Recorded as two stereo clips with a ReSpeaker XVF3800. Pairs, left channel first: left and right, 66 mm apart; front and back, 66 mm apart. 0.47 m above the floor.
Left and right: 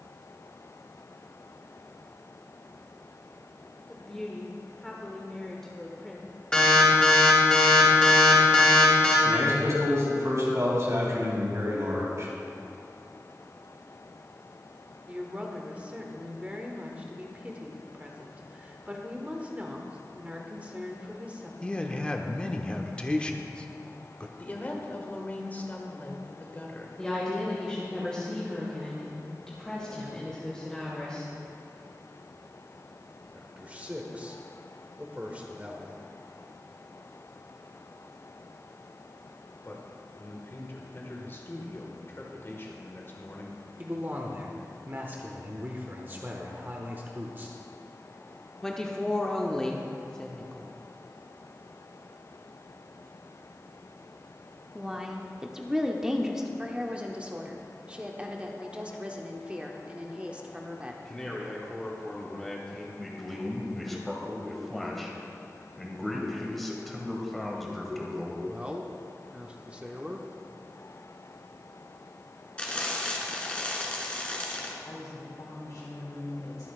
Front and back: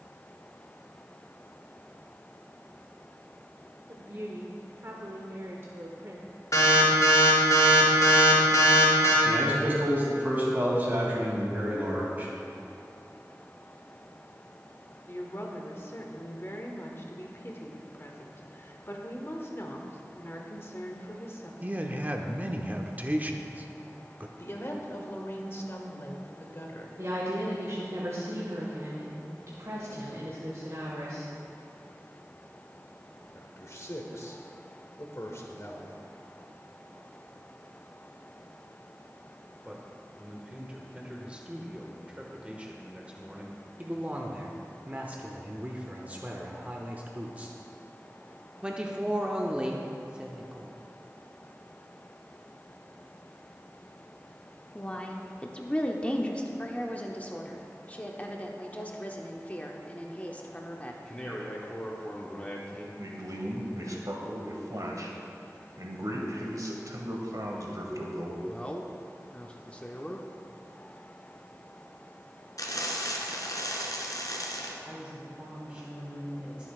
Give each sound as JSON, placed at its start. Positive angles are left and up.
{"t": 3.9, "sound": "a woman speaking", "azimuth_deg": 170, "distance_m": 1.0}
{"t": 6.5, "sound": "an alarm", "azimuth_deg": 15, "distance_m": 3.5}
{"t": 9.2, "sound": "a man speaking", "azimuth_deg": -120, "distance_m": 3.5}
{"t": 15.1, "sound": "a woman speaking", "azimuth_deg": -30, "distance_m": 1.2}
{"t": 21.6, "sound": "a man speaking", "azimuth_deg": 145, "distance_m": 0.8}
{"t": 24.4, "sound": "a woman speaking", "azimuth_deg": 35, "distance_m": 1.5}
{"t": 27.0, "sound": "a woman speaking", "azimuth_deg": 165, "distance_m": 2.0}
{"t": 33.4, "sound": "a man speaking", "azimuth_deg": -25, "distance_m": 1.3}
{"t": 39.6, "sound": "a man speaking", "azimuth_deg": 120, "distance_m": 1.9}
{"t": 43.8, "sound": "a man speaking", "azimuth_deg": -130, "distance_m": 1.0}
{"t": 48.6, "sound": "a woman speaking", "azimuth_deg": 145, "distance_m": 0.8}
{"t": 54.8, "sound": "a woman speaking", "azimuth_deg": -20, "distance_m": 0.8}
{"t": 56.6, "sound": "a woman speaking", "azimuth_deg": -35, "distance_m": 1.1}
{"t": 61.0, "sound": "a man speaking", "azimuth_deg": 35, "distance_m": 1.2}
{"t": 63.0, "sound": "a man speaking", "azimuth_deg": 180, "distance_m": 1.9}
{"t": 68.5, "sound": "a man speaking", "azimuth_deg": -40, "distance_m": 0.7}
{"t": 72.6, "sound": "frying", "azimuth_deg": 20, "distance_m": 1.6}
{"t": 74.8, "sound": "a woman speaking", "azimuth_deg": 105, "distance_m": 3.0}